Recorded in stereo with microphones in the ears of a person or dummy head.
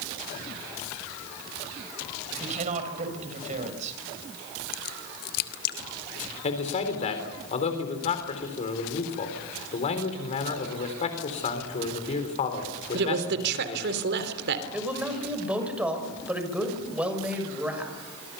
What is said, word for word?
We cannot put interference. Had decided that, although he was not particularly youthful, the language and manner of a respectful son to a revered father was But it was the treacherous left that... It will not be a boat at all, but a good, well-made raft.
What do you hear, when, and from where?
2.4 s a woman speaking: 40° right (ahead or behind), 6 m
4.7 s a crack: 55° left (ahead or behind), 2 m
6.4 s a man speaking: 40° left (ahead or behind), 4 m
12.9 s a woman speaking: 65° right (ahead or behind), 3 m
14.7 s a man speaking: 5° right (ahead or behind), 6.5 m